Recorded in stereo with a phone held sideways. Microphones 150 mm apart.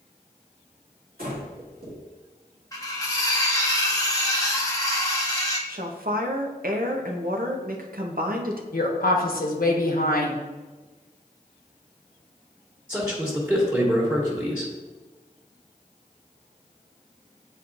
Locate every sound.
1.2 s breathing: 70° right (ahead or behind), 2.5 m
2.7 s cutlery clinking: 20° left (ahead or behind), 0.9 m
5.7 s a woman speaking: 70° right (ahead or behind), 0.8 m
8.7 s a woman speaking: 65° left (ahead or behind), 1.2 m
12.9 s a man speaking: 10° right (ahead or behind), 1.4 m